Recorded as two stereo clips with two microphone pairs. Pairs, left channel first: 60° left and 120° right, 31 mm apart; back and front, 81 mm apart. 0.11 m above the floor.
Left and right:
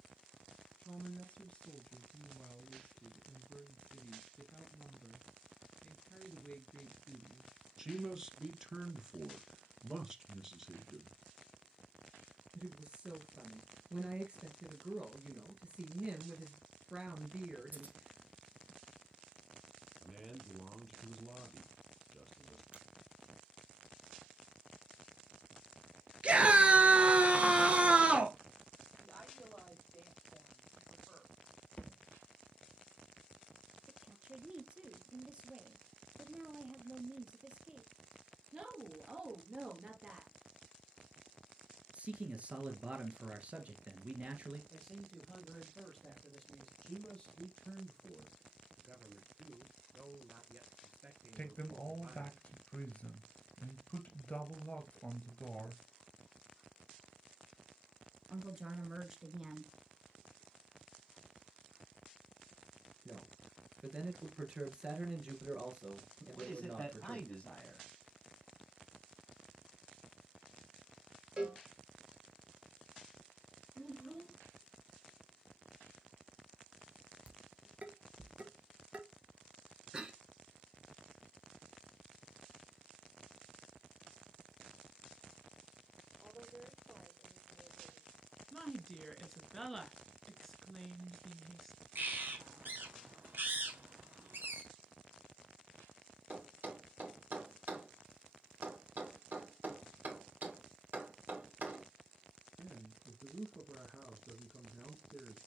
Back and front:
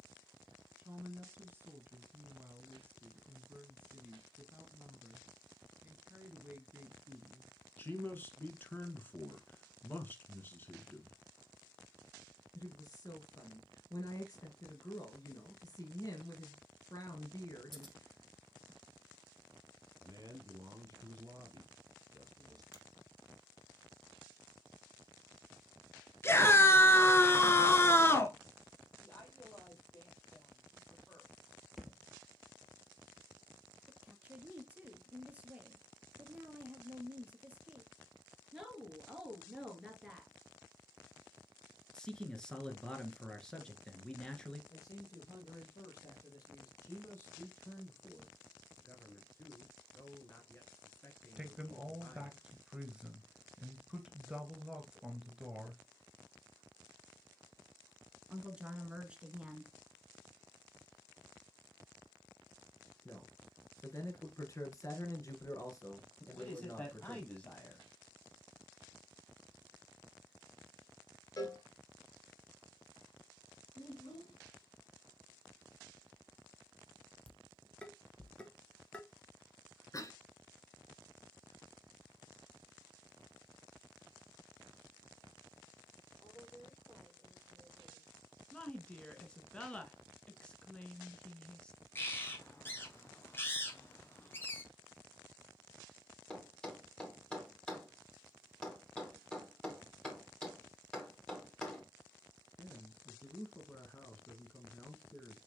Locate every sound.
0.8 s a woman speaking: 45° left, 1.6 m
7.8 s a man speaking: 165° right, 1.6 m
12.6 s a woman speaking: 165° right, 2 m
17.7 s scissors: 90° right, 3 m
20.0 s a man speaking: 35° right, 2 m
22.7 s a finger snap: 165° right, 2.5 m
26.2 s a scream: 140° right, 1.4 m
29.0 s a woman speaking: 125° left, 4.5 m
31.8 s a thud: 95° left, 0.9 m
33.9 s a woman speaking: 70° right, 2 m
38.5 s a woman speaking: 80° right, 2.5 m
41.9 s a man speaking: 105° right, 1.7 m
44.7 s a man speaking: 145° left, 3 m
46.8 s a man speaking: 125° left, 4 m
48.8 s a man speaking: 135° right, 1.5 m
51.4 s a man speaking: 80° left, 1.6 m
58.3 s a woman speaking: 70° right, 1.3 m
63.0 s a man speaking: 170° right, 2 m
66.2 s a man speaking: 110° left, 3.5 m
71.4 s a cowbell: 170° right, 2 m
73.8 s a child speaking: 150° left, 3 m
77.3 s dishes clattering: 110° right, 1.2 m
79.9 s a cough: 175° right, 1.5 m
86.2 s a woman speaking: 90° right, 4 m
88.5 s a woman speaking: 135° left, 1.1 m
92.0 s a bird: 115° right, 1.2 m
96.3 s a thud: 95° right, 3 m
102.6 s a man speaking: 170° right, 1.5 m